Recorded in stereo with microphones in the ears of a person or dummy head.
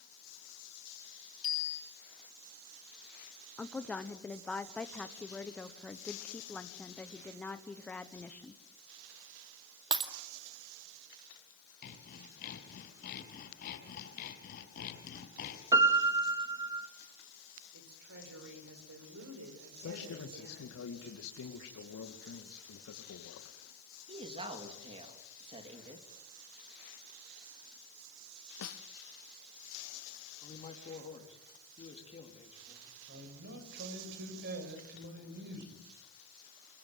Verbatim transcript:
Uncle John had been advised by Patsy where to go for a good cheap luncheon, but he did not heed her admonition. Such differences can tell you to distinguish the world of dreams from the physical world. He is always pale, said Edith. Only my poor horse. He was killed, Edith. I'm not trying to add to my amusement.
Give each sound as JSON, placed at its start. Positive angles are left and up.
{"t": 1.4, "sound": "a bicycle bell", "side_deg": 20, "distance_m": 8.5}
{"t": 3.6, "sound": "a woman speaking", "side_deg": 10, "distance_m": 1.0}
{"t": 9.9, "sound": "breaking glass", "side_deg": -25, "distance_m": 2.0}
{"t": 11.8, "sound": "sawing", "side_deg": 50, "distance_m": 5.0}
{"t": 15.7, "sound": "a piano", "side_deg": -20, "distance_m": 1.8}
{"t": 17.7, "sound": "a woman speaking", "side_deg": -80, "distance_m": 7.0}
{"t": 19.8, "sound": "a man speaking", "side_deg": 80, "distance_m": 2.5}
{"t": 24.1, "sound": "a woman speaking", "side_deg": -35, "distance_m": 3.5}
{"t": 28.6, "sound": "a snare drum", "side_deg": 75, "distance_m": 1.2}
{"t": 30.4, "sound": "a man speaking", "side_deg": 30, "distance_m": 4.0}
{"t": 33.1, "sound": "a man speaking", "side_deg": -55, "distance_m": 6.5}